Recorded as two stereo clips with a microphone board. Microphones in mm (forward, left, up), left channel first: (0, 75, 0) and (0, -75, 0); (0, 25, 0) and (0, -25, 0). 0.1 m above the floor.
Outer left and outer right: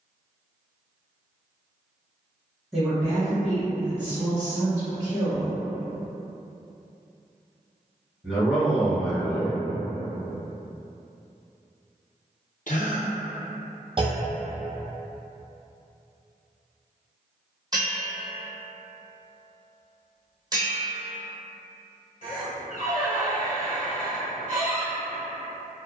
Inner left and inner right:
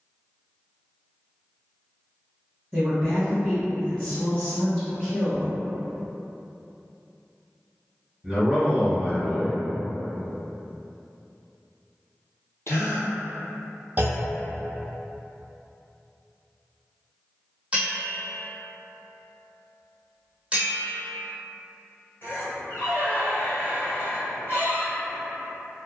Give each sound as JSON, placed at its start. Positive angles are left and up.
{"t": 2.7, "sound": "a woman speaking", "side_deg": 0, "distance_m": 1.7}
{"t": 8.2, "sound": "a man speaking", "side_deg": 0, "distance_m": 1.8}
{"t": 12.7, "sound": "a gasp", "side_deg": 70, "distance_m": 0.7}
{"t": 14.0, "sound": "a clunk", "side_deg": -35, "distance_m": 0.6}
{"t": 17.7, "sound": "a bell", "side_deg": -25, "distance_m": 0.9}
{"t": 22.2, "sound": "a squeak", "side_deg": 50, "distance_m": 1.6}